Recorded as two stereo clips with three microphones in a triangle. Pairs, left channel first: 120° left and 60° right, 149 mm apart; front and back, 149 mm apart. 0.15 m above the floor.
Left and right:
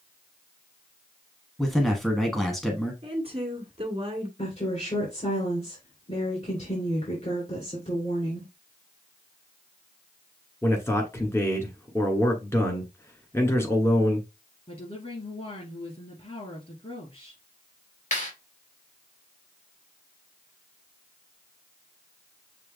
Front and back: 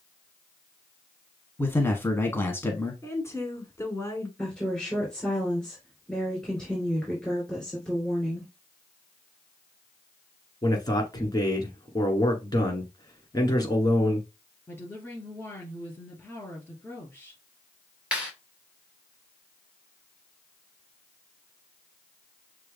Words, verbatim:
With an effort, I glanced at Mer. Into the wide. After a short silence, Mary continued, regardless of the warning. When a thought conveyed, or a work done, enters alone by delivering the Warren who is in the power of the Grosh.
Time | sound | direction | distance
1.6 | a man speaking | 35° left | 1.1 m
3.0 | a woman speaking | 65° right | 1.5 m
4.4 | a woman speaking | 85° left | 3 m
10.6 | a man speaking | 50° left | 1.7 m
14.7 | a woman speaking | 75° left | 3 m
18.1 | a clap | 100° left | 3 m